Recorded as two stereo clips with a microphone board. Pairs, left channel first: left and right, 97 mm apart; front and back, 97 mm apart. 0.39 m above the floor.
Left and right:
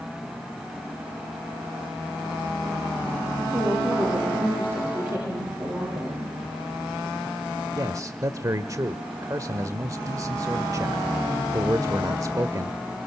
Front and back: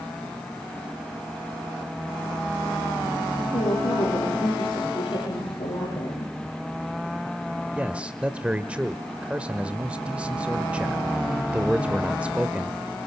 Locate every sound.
3.5 s a woman speaking: 25° right, 10 m
7.8 s a man speaking: 110° right, 1.2 m